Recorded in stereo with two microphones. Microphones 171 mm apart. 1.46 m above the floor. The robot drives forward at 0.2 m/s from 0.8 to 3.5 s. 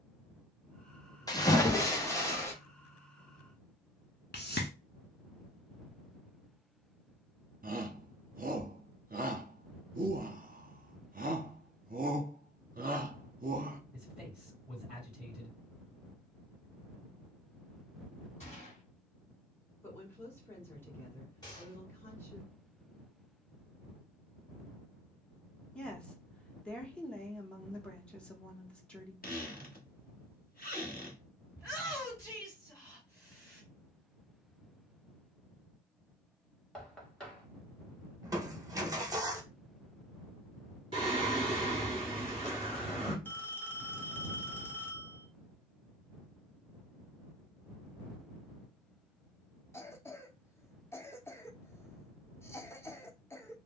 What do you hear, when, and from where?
1.3 s a splash: 20° left (ahead or behind), 0.6 m; by 2.5 s 15° left (ahead or behind), 0.8 m
4.3 s a whoosh: 75° left (ahead or behind), 0.8 m
7.6 s a shout: 55° right (ahead or behind), 0.6 m
13.9 s a man speaking: centre (ahead or behind), 1.5 m
18.4 s a gunshot: 40° left (ahead or behind), 1.7 m
19.8 s a woman speaking: 15° left (ahead or behind), 1.5 m
21.4 s a gunshot: 25° left (ahead or behind), 1.2 m
25.8 s a woman speaking: 5° left (ahead or behind), 0.9 m
29.2 s a squeak: 55° left (ahead or behind), 1.1 m
31.6 s a shout: 20° left (ahead or behind), 1.9 m
36.8 s knocking: 5° left (ahead or behind), 1.0 m
38.2 s crushing: 20° right (ahead or behind), 0.6 m
40.9 s singing: 30° right (ahead or behind), 1.4 m
43.2 s a phone ringing: 10° left (ahead or behind), 0.6 m
49.7 s a cough: 15° left (ahead or behind), 0.6 m